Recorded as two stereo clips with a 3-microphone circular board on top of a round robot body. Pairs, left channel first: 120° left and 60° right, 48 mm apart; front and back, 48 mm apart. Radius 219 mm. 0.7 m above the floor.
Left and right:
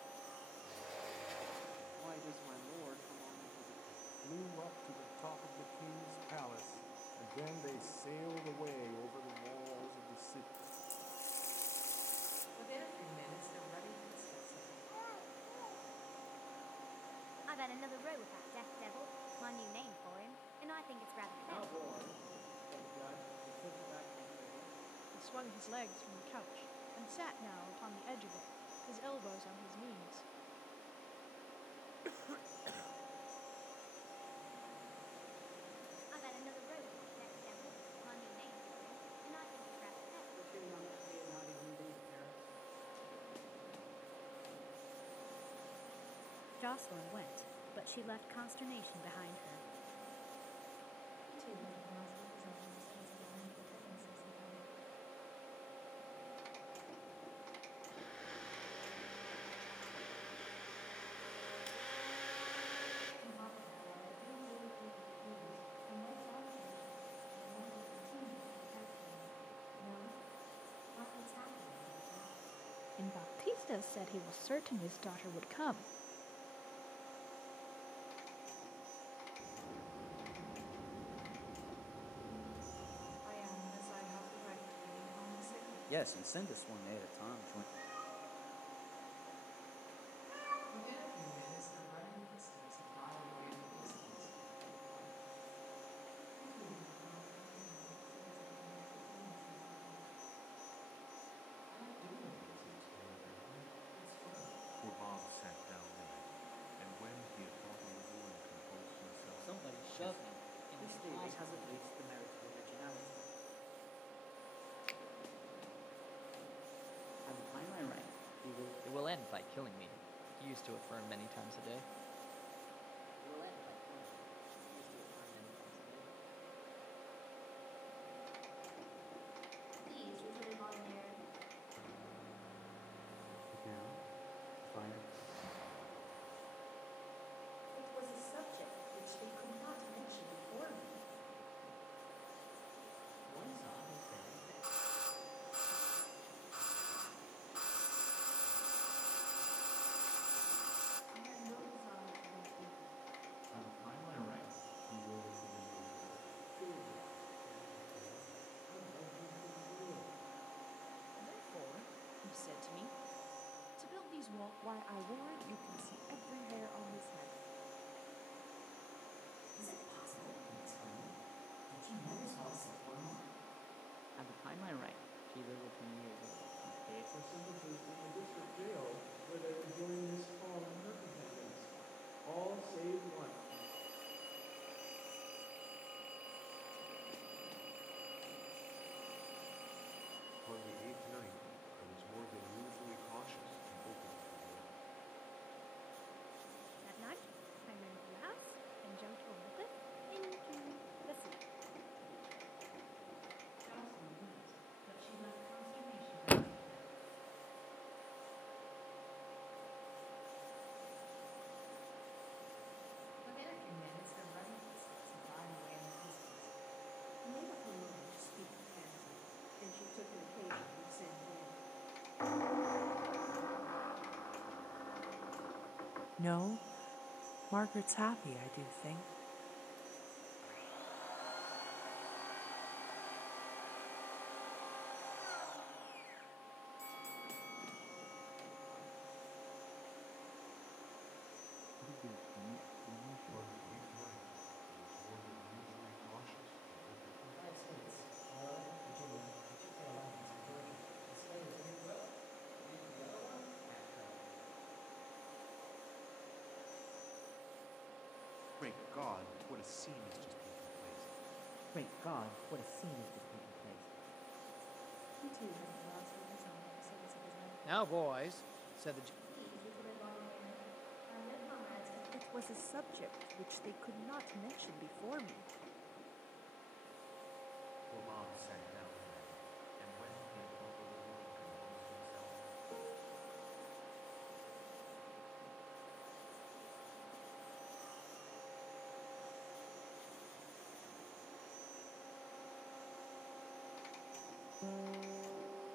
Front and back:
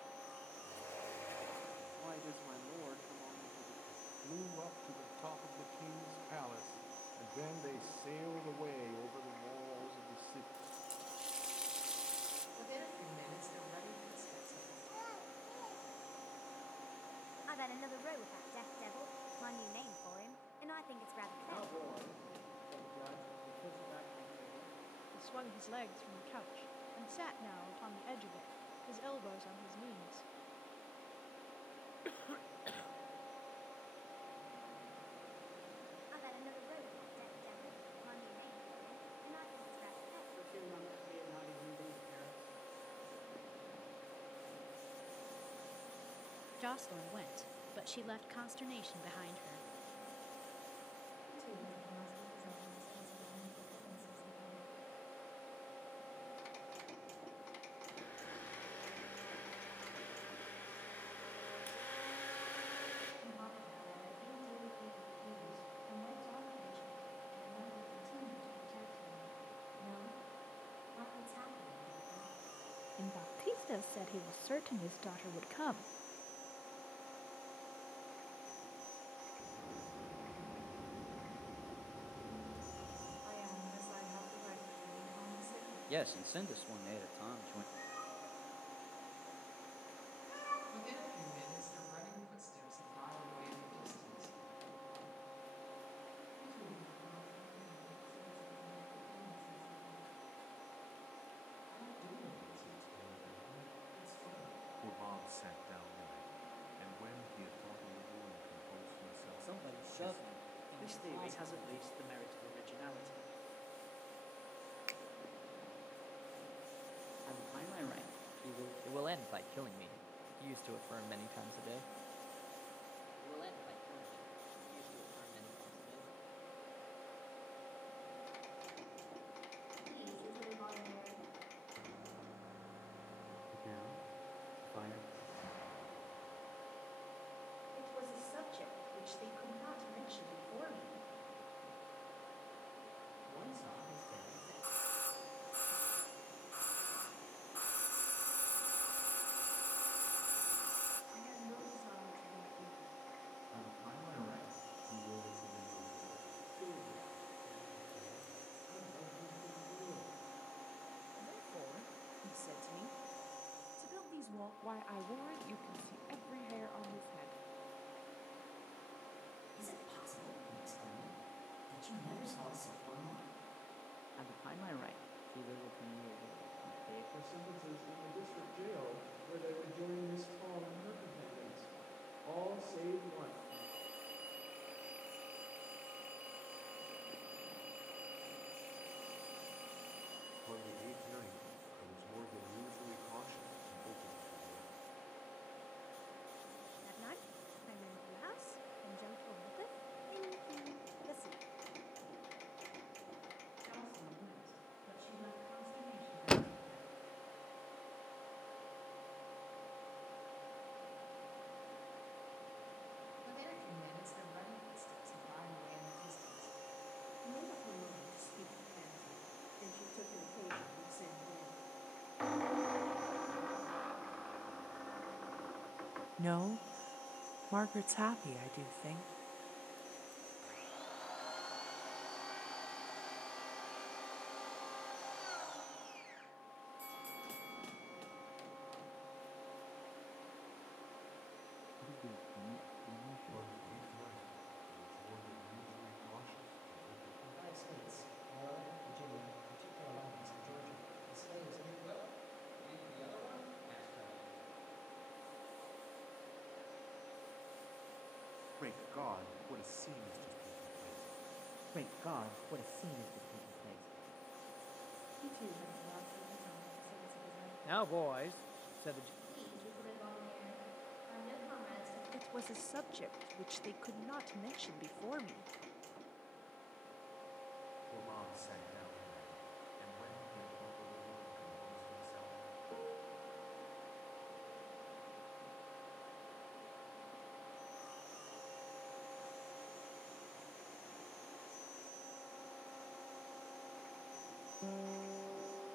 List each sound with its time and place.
0.6 s a sliding door: 25° left, 10 m
2.0 s a woman speaking: 130° right, 1.6 m
3.9 s a man speaking: 125° left, 1.3 m
10.5 s a running tap: 105° left, 1.2 m
12.6 s a woman speaking: 165° left, 4.5 m
14.8 s a child speaking: 80° left, 1.3 m
17.5 s a woman speaking: 20° right, 0.8 m
21.4 s a man speaking: 15° right, 2.5 m
25.1 s a woman speaking: 50° left, 0.9 m
32.0 s a cough: 55° right, 1.0 m
36.1 s a woman speaking: 175° right, 2.5 m
40.4 s a man speaking: 120° right, 3.5 m
46.6 s a woman speaking: 100° left, 0.5 m
51.3 s a woman speaking: 15° left, 4 m
57.9 s a blender: 45° left, 3 m
63.2 s a woman speaking: 90° left, 8 m
69.8 s a woman speaking: 135° left, 6 m
73.0 s a woman speaking: 55° left, 0.6 m
79.4 s a sliding door: 120° left, 2.5 m
83.2 s a woman speaking: 150° right, 4 m
85.9 s a man speaking: 125° left, 0.9 m
87.7 s a cat meowing: 10° right, 4.5 m
90.7 s a woman speaking: 105° left, 8.5 m
96.4 s a woman speaking: 120° left, 9 m
101.7 s a man speaking: 15° right, 6.5 m
104.8 s a man speaking: 165° left, 1.7 m
109.4 s a man speaking: straight behind, 1.8 m
110.8 s a man speaking: 100° right, 2.5 m
114.9 s a finger snap: 175° right, 0.5 m
117.3 s a man speaking: 80° left, 2 m
118.8 s a man speaking: 170° left, 0.6 m
123.2 s a man speaking: 70° right, 3 m
129.8 s a woman speaking: 30° left, 9 m
131.8 s a microwave: 175° left, 2 m
133.5 s a man speaking: 125° left, 2.5 m
135.1 s a whoosh: 25° left, 6 m
137.8 s a woman speaking: 105° left, 5.5 m
143.3 s a man speaking: 175° right, 3.5 m
144.6 s a doorbell: straight ahead, 1.9 m
151.1 s a woman speaking: 175° left, 6.5 m
153.5 s a man speaking: straight behind, 8.5 m
156.5 s a man speaking: 90° left, 3 m
161.2 s a woman speaking: 165° right, 1.9 m
164.6 s a woman speaking: 60° right, 1.0 m
169.6 s a man speaking: 85° left, 7.5 m
174.2 s a man speaking: 5° right, 1.7 m
177.1 s a woman speaking: 175° left, 3 m
183.5 s a phone ringing: 130° right, 3.5 m
190.5 s a man speaking: 170° right, 2.5 m
196.8 s a woman speaking: 15° right, 0.8 m
203.6 s a woman speaking: 170° left, 8 m
206.3 s a door slam: 65° left, 0.6 m
213.2 s a woman speaking: 170° left, 5 m
217.2 s a woman speaking: 10° right, 3.5 m
220.5 s a squeak: 90° left, 0.6 m
226.2 s a woman speaking: 145° left, 0.6 m
230.4 s a blender: 70° left, 1.5 m
236.8 s a bell: 130° left, 5 m
241.8 s a man speaking: 35° right, 0.8 m
243.3 s a man speaking: 155° right, 3.5 m
247.2 s a man speaking: 160° left, 6 m
251.8 s a man speaking: 95° left, 6.5 m
258.6 s a man speaking: 155° right, 1.6 m
261.7 s a man speaking: 145° left, 1.1 m
265.2 s a woman speaking: 130° left, 2.5 m
267.6 s a man speaking: 35° left, 0.6 m
269.2 s a woman speaking: 95° left, 5 m
272.1 s a woman speaking: 80° right, 0.7 m
277.9 s a man speaking: 15° right, 4.5 m
282.7 s a piano: 40° left, 0.7 m
294.6 s a guitar: 90° right, 1.1 m